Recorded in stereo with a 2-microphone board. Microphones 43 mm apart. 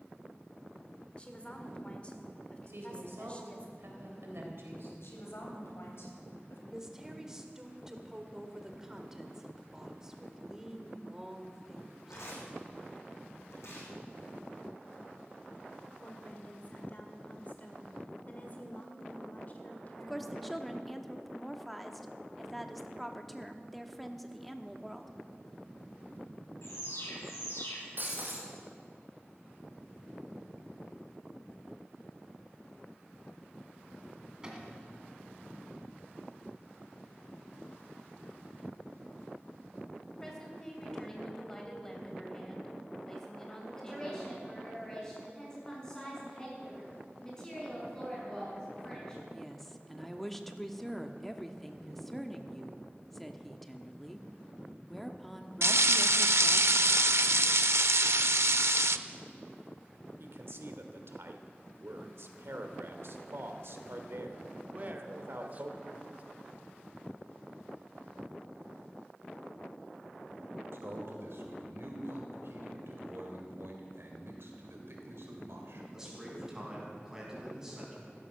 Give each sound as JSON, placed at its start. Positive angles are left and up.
{"t": 1.2, "sound": "a woman speaking", "side_deg": 30, "distance_m": 1.9}
{"t": 2.7, "sound": "a woman speaking", "side_deg": -70, "distance_m": 3.5}
{"t": 5.0, "sound": "a woman speaking", "side_deg": 70, "distance_m": 3.5}
{"t": 6.7, "sound": "a woman speaking", "side_deg": -15, "distance_m": 1.7}
{"t": 12.1, "sound": "tearing paper", "side_deg": 80, "distance_m": 4.5}
{"t": 16.0, "sound": "a woman speaking", "side_deg": 40, "distance_m": 2.0}
{"t": 20.0, "sound": "a woman speaking", "side_deg": 0, "distance_m": 0.9}
{"t": 26.6, "sound": "an alarm", "side_deg": 70, "distance_m": 4.0}
{"t": 28.0, "sound": "breaking glass", "side_deg": -50, "distance_m": 3.5}
{"t": 34.4, "sound": "a cupboard door", "side_deg": -20, "distance_m": 2.0}
{"t": 40.2, "sound": "a woman speaking", "side_deg": 10, "distance_m": 3.0}
{"t": 43.7, "sound": "a woman speaking", "side_deg": 15, "distance_m": 6.0}
{"t": 49.3, "sound": "a woman speaking", "side_deg": 5, "distance_m": 0.9}
{"t": 55.6, "sound": "frying", "side_deg": -80, "distance_m": 0.5}
{"t": 60.2, "sound": "a man speaking", "side_deg": -70, "distance_m": 1.5}
{"t": 64.7, "sound": "a man speaking", "side_deg": -40, "distance_m": 1.2}
{"t": 70.7, "sound": "a man speaking", "side_deg": -70, "distance_m": 2.0}
{"t": 75.9, "sound": "a man speaking", "side_deg": -15, "distance_m": 4.5}